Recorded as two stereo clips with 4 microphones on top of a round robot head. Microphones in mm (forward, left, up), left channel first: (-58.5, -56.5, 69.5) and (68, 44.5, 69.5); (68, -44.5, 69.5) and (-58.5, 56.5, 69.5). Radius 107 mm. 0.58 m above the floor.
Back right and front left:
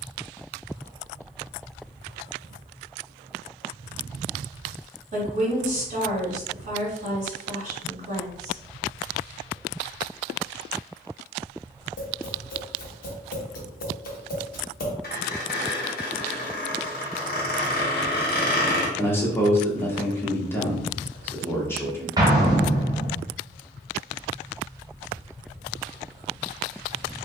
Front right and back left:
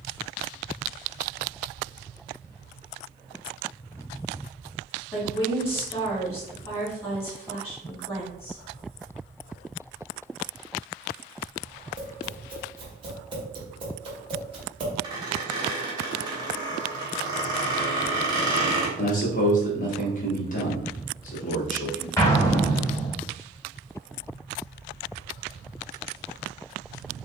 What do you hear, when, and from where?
5.1 s a woman speaking: 30° left, 1.3 m
12.0 s tapping: 160° right, 1.2 m
15.0 s a squeak: 155° right, 1.3 m
19.0 s a man speaking: 65° right, 1.1 m
22.2 s an explosion: 5° left, 1.3 m